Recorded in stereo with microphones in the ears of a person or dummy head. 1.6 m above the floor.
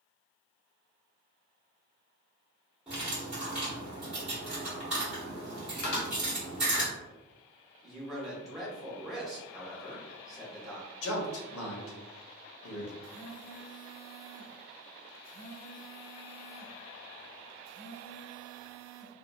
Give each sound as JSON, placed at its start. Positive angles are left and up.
{"t": 2.9, "sound": "cutlery clinking", "side_deg": -5, "distance_m": 1.4}
{"t": 5.8, "sound": "a cupboard door", "side_deg": 60, "distance_m": 1.2}
{"t": 7.8, "sound": "a man speaking", "side_deg": 0, "distance_m": 1.3}
{"t": 11.0, "sound": "a man speaking", "side_deg": 85, "distance_m": 0.8}
{"t": 13.0, "sound": "a phone buzzing", "side_deg": -65, "distance_m": 0.9}